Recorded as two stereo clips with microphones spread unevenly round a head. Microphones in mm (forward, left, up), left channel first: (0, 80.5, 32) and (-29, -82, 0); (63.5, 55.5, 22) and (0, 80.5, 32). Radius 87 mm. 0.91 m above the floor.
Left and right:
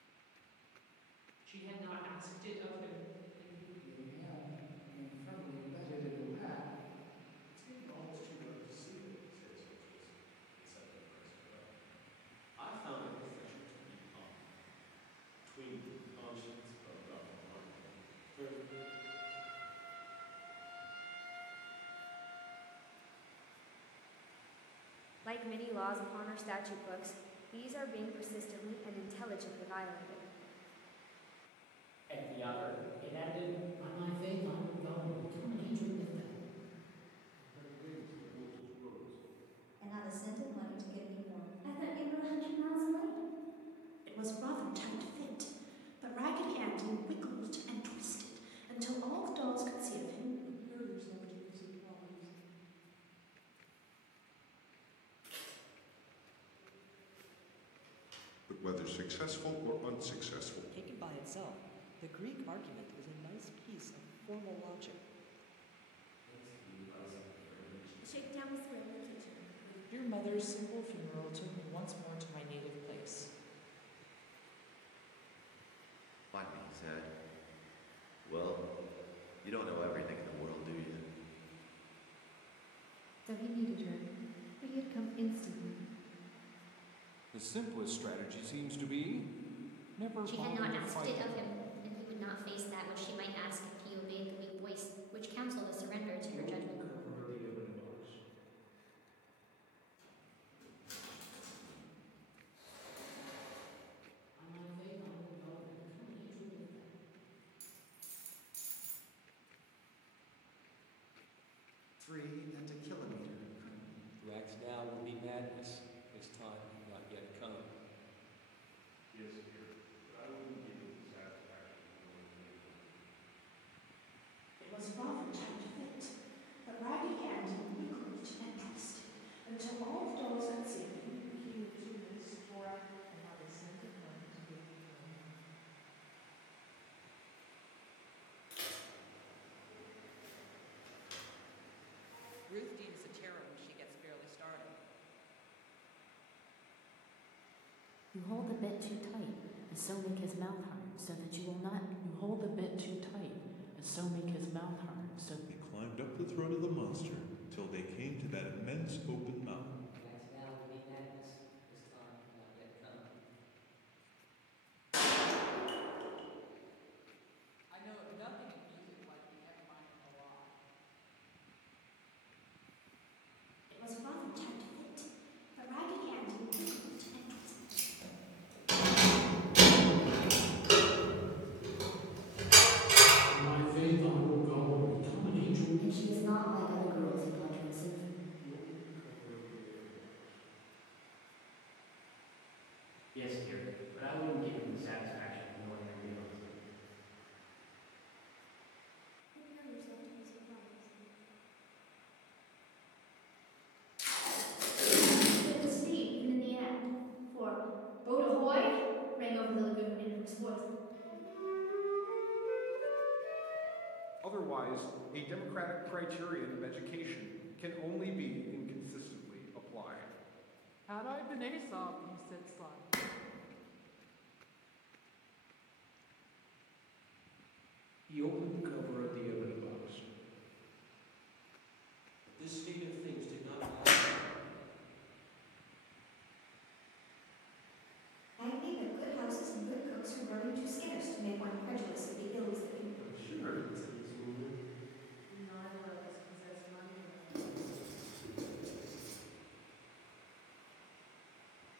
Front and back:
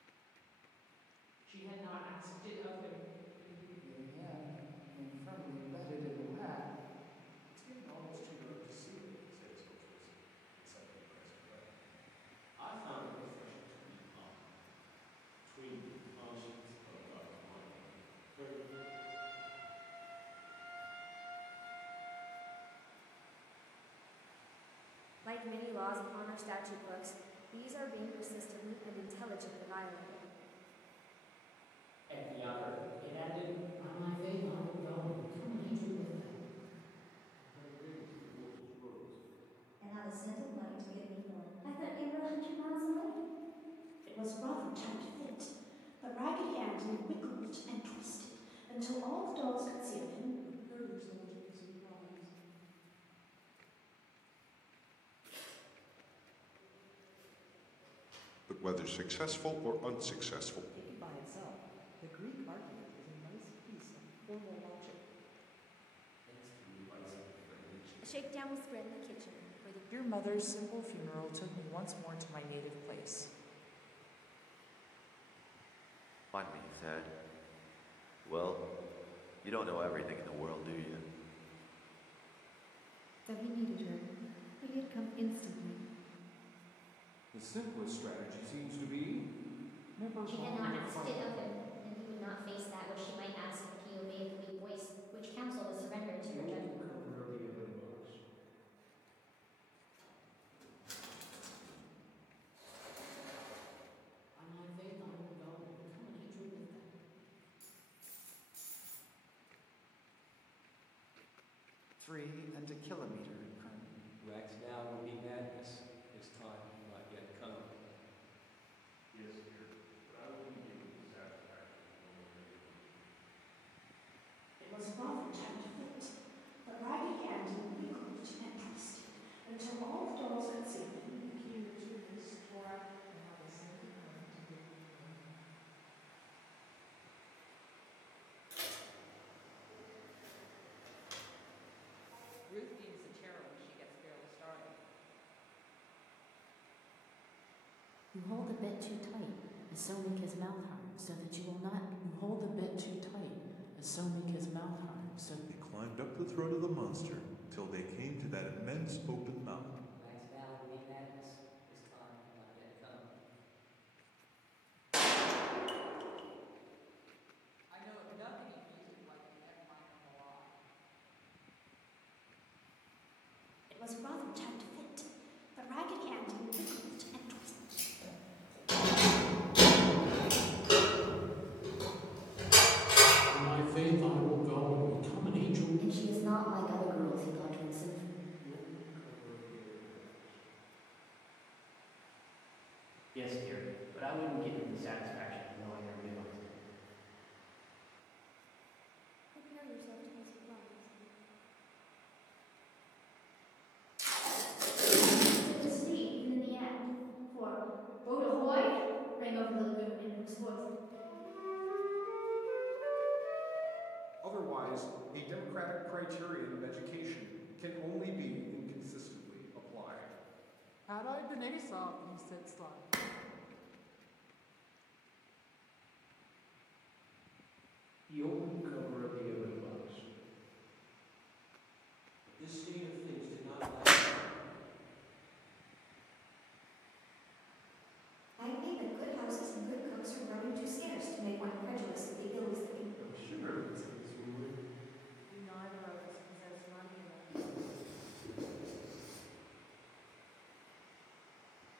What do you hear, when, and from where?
1.5 s a woman speaking: 130° right, 2 m
3.8 s a woman speaking: 105° left, 1.6 m
7.5 s a man speaking: 115° left, 2 m
12.6 s a man speaking: 175° left, 2.5 m
18.7 s a trumpet: 130° right, 2.5 m
25.2 s a woman speaking: straight behind, 0.7 m
32.1 s a man speaking: 155° left, 3 m
33.8 s a man speaking: 60° right, 1.5 m
37.5 s a man speaking: 60° right, 1.9 m
39.8 s a woman speaking: 160° right, 1.6 m
41.6 s a woman speaking: 75° right, 1.3 m
44.1 s a woman speaking: 105° right, 1.3 m
50.4 s a woman speaking: 50° right, 1.7 m
55.2 s dishes clattering: 150° right, 2.5 m
58.5 s a man speaking: 60° left, 0.6 m
60.7 s a man speaking: 135° right, 0.5 m
66.3 s a man speaking: 75° left, 2 m
68.0 s a woman speaking: 55° left, 0.8 m
69.9 s a woman speaking: 20° left, 0.6 m
76.3 s a man speaking: 40° left, 0.6 m
83.3 s a woman speaking: 15° right, 0.8 m
87.3 s a man speaking: 145° right, 0.6 m
90.3 s a woman speaking: 110° right, 1.1 m
96.2 s a man speaking: 150° right, 3 m
100.0 s a cupboard door: 75° left, 2.5 m
102.5 s a sliding door: 105° left, 2.0 m
104.3 s a man speaking: 65° left, 1.6 m
107.6 s a dropped coin: 150° right, 1.6 m
112.0 s a man speaking: 45° left, 0.8 m
114.2 s a man speaking: 95° right, 0.8 m
119.1 s a man speaking: 60° right, 2 m
124.6 s a woman speaking: 145° left, 1.5 m
131.3 s a woman speaking: 160° left, 1.0 m
133.1 s a woman speaking: 170° right, 0.9 m
138.5 s dishes clattering: 120° left, 2 m
142.5 s a woman speaking: 95° right, 0.6 m
148.1 s a woman speaking: 165° left, 0.7 m
152.0 s a woman speaking: 25° right, 0.8 m
155.5 s a man speaking: 120° left, 0.6 m
159.9 s a man speaking: 115° left, 2.5 m
164.9 s a gunshot: 75° left, 1.3 m
167.7 s a woman speaking: 145° left, 1.3 m
173.7 s a woman speaking: 65° left, 1.8 m
176.5 s keys jangling: 50° right, 2 m
183.2 s a man speaking: 65° left, 2.5 m
185.8 s a woman speaking: 80° left, 1.6 m
188.4 s a man speaking: 30° left, 1.4 m
193.2 s a man speaking: 70° left, 1.6 m
199.3 s a woman speaking: 90° left, 1.3 m
204.0 s tape being pulled: 110° left, 1.2 m
205.4 s a woman speaking: 60° right, 2.5 m
210.9 s a flute: 105° left, 1.4 m
214.2 s a man speaking: 170° left, 0.9 m
220.9 s a woman speaking: 10° right, 0.5 m
222.9 s a clap: 150° left, 0.6 m
228.1 s a man speaking: 115° right, 1.3 m
232.3 s a man speaking: 130° right, 1.7 m
233.6 s a crack: 70° left, 0.5 m
238.4 s a woman speaking: 135° left, 3 m
243.0 s a man speaking: 150° left, 1.6 m
245.3 s a woman speaking: 50° left, 1.7 m
247.3 s writing: 115° right, 1.3 m